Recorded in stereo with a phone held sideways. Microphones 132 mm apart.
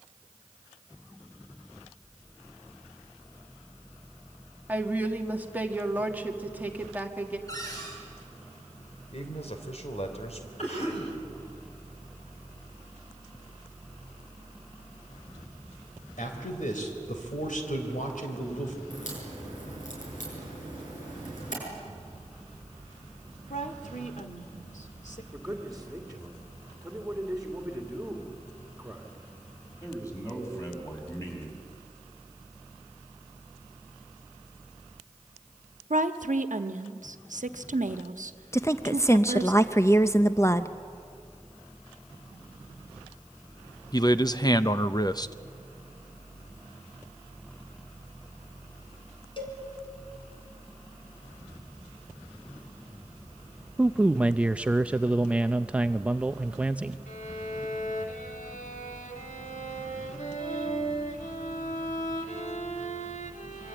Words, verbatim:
I really must beg your lordship to take it back again. Even his official letters. After this, the four stood watching the little... Try three onions. Sick, for goodness sake, John. Tell me what it is you want me to do. Cry. There is no friend like me. Fry three onions, six tomatoes. To think that sin should lie for years in the blood. He laid his hand on her wrist. Pooh-pooh, my dear sir, said the little man, untying the bundle and glancing.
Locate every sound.
4.7 s a woman speaking: 10° right (ahead or behind), 1.8 m
7.5 s a cupboard door: 25° left (ahead or behind), 8 m
9.1 s a man speaking: 55° left (ahead or behind), 3 m
10.6 s a cough: 55° left (ahead or behind), 6.5 m
16.2 s a man speaking: 85° left, 3.5 m
18.9 s a crack: 70° left (ahead or behind), 7 m
23.5 s a woman speaking: 70° left (ahead or behind), 2 m
25.3 s a man speaking: 5° right (ahead or behind), 2.5 m
29.8 s a man speaking: 25° left (ahead or behind), 5.5 m
35.9 s a woman speaking: 75° right (ahead or behind), 1.2 m
38.5 s a woman speaking: 20° left (ahead or behind), 0.6 m
43.9 s a man speaking: 30° left (ahead or behind), 0.7 m
49.4 s a cowbell: 40° left (ahead or behind), 3.5 m
53.8 s a man speaking: 10° right (ahead or behind), 0.5 m
57.1 s a violin: 75° left (ahead or behind), 2.5 m